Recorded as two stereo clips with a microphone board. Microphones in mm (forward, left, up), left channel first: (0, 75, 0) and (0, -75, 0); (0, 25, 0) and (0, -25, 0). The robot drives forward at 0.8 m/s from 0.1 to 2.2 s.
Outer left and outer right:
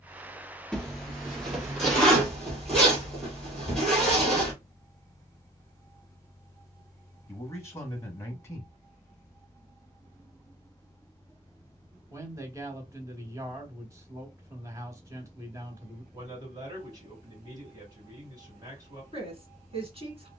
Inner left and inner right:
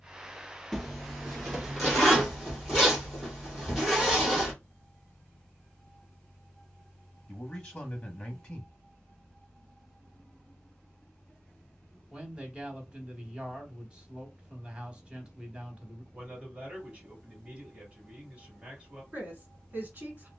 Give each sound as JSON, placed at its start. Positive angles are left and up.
{"t": 0.7, "sound": "a zipper", "side_deg": 5, "distance_m": 1.2}
{"t": 7.3, "sound": "a man speaking", "side_deg": 20, "distance_m": 1.2}
{"t": 12.1, "sound": "a man speaking", "side_deg": -20, "distance_m": 1.0}
{"t": 16.1, "sound": "a man speaking", "side_deg": -25, "distance_m": 1.9}
{"t": 19.1, "sound": "a woman speaking", "side_deg": -40, "distance_m": 1.6}